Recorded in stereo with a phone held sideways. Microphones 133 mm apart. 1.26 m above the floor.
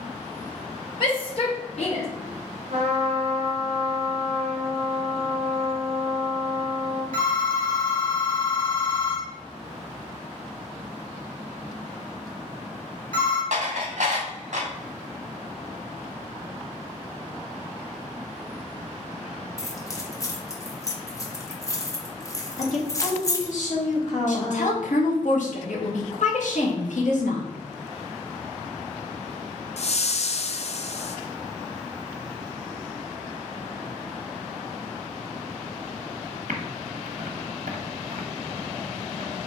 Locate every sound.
1.0 s a shout: 40° left (ahead or behind), 2.5 m; by 2.1 s 60° left (ahead or behind), 2.5 m
2.7 s a trumpet: 50° right (ahead or behind), 2.5 m
7.1 s a phone ringing: 35° left (ahead or behind), 2.5 m
13.5 s dishes clattering: 65° right (ahead or behind), 2.0 m
19.6 s keys jangling: 25° left (ahead or behind), 1.1 m
22.6 s a woman speaking: 70° left (ahead or behind), 2.5 m
24.3 s a woman speaking: 70° left (ahead or behind), 1.8 m
29.8 s a whoosh: 55° left (ahead or behind), 0.5 m
36.5 s typing on a keyboard: 80° right, 1.0 m